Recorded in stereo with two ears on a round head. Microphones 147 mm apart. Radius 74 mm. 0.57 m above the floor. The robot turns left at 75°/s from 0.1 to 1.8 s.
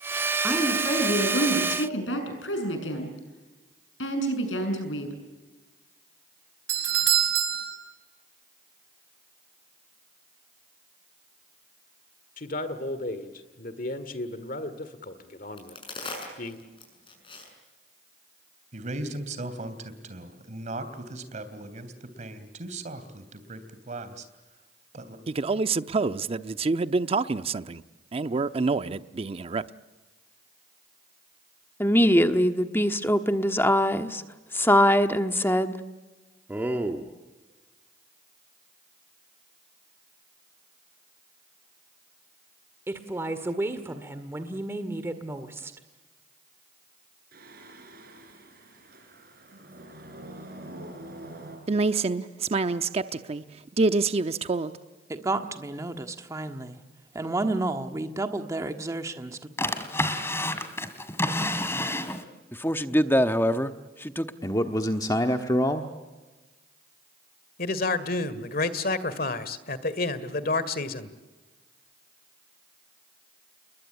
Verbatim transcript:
I am afraid we are going to be taken back to prison again. And he began to weep. She died of old age, and at the end she had been rather difficult to get on with. Being... He raised himself on tiptoe and knocked with his pebble against the pane too softly to break the glass. But he could only suppose that the two had been talking of something, and were annoyed at being interrupted. Immediately the beast opened his eyes, sighed, and said, "Oh." It flies away from him when he may need it most. Finlayson, smiling skeptically, did as he was told. It got to be noticed finally, and one and all redoubled their exertions to... Before she did that, however, she took... And what was inside after all? It is our doom, the great sacrifice at the end of the dark season.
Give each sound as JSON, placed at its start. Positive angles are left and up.
{"t": 0.4, "sound": "a woman speaking", "azimuth_deg": -170, "distance_m": 7.0}
{"t": 6.7, "sound": "a doorbell", "side_deg": -75, "distance_m": 4.5}
{"t": 12.4, "sound": "a man speaking", "side_deg": 50, "distance_m": 1.8}
{"t": 15.6, "sound": "a crack", "side_deg": 30, "distance_m": 7.0}
{"t": 18.7, "sound": "a man speaking", "side_deg": -45, "distance_m": 3.0}
{"t": 25.3, "sound": "a man speaking", "side_deg": -35, "distance_m": 0.8}
{"t": 31.8, "sound": "a woman speaking", "side_deg": 15, "distance_m": 1.2}
{"t": 36.5, "sound": "a man speaking", "side_deg": -10, "distance_m": 1.5}
{"t": 42.9, "sound": "a woman speaking", "side_deg": -15, "distance_m": 1.6}
{"t": 47.3, "sound": "singing", "side_deg": -60, "distance_m": 7.0}
{"t": 51.7, "sound": "a woman speaking", "side_deg": -35, "distance_m": 0.8}
{"t": 55.1, "sound": "a woman speaking", "side_deg": -20, "distance_m": 1.4}
{"t": 59.6, "sound": "a drawer", "side_deg": 15, "distance_m": 1.9}
{"t": 62.5, "sound": "a man speaking", "side_deg": 15, "distance_m": 0.9}
{"t": 64.4, "sound": "a man speaking", "side_deg": 20, "distance_m": 1.2}
{"t": 67.6, "sound": "a man speaking", "side_deg": 55, "distance_m": 1.9}